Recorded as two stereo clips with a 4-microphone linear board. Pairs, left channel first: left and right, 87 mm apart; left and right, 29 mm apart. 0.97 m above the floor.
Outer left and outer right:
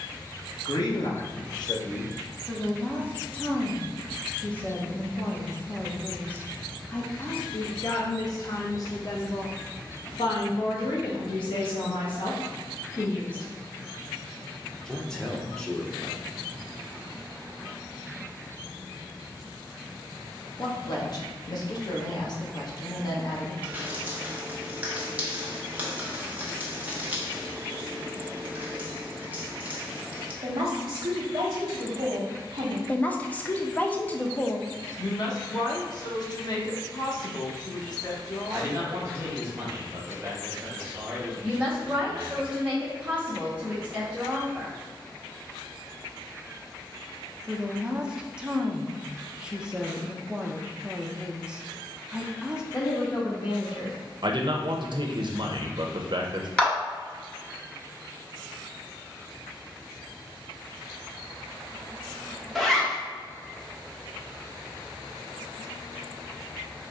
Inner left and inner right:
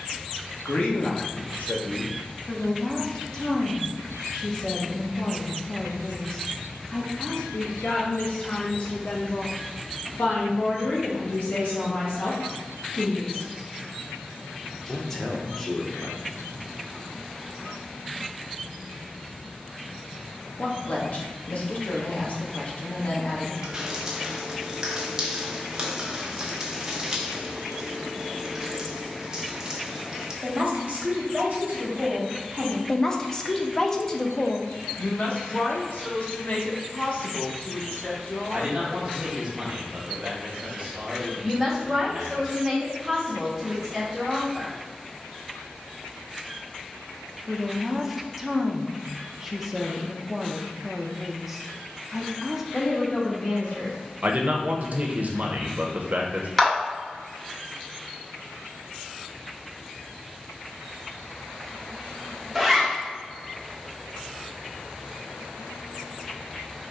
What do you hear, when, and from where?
0.7 s a man speaking: 50° left (ahead or behind), 0.9 m
2.5 s a woman speaking: 20° left (ahead or behind), 0.9 m
7.5 s a woman speaking: 45° left (ahead or behind), 0.6 m
10.1 s a woman speaking: 65° left (ahead or behind), 1.1 m
14.7 s a man speaking: 10° left (ahead or behind), 0.7 m
20.6 s a woman speaking: 50° left (ahead or behind), 1.0 m
23.6 s dripping: 20° right (ahead or behind), 0.8 m
30.4 s a woman speaking: 60° right (ahead or behind), 1.0 m
32.9 s a woman speaking: 15° left (ahead or behind), 0.6 m
35.0 s a woman speaking: 50° left (ahead or behind), 1.0 m
38.5 s a man speaking: 20° right (ahead or behind), 0.9 m
41.4 s a woman speaking: 5° left (ahead or behind), 1.5 m
47.5 s a woman speaking: 10° right (ahead or behind), 0.6 m
52.7 s a woman speaking: 60° left (ahead or behind), 1.5 m
54.2 s a man speaking: 60° right (ahead or behind), 0.5 m
56.6 s a clap: 10° left (ahead or behind), 1.4 m
62.5 s a zipper: centre (ahead or behind), 0.9 m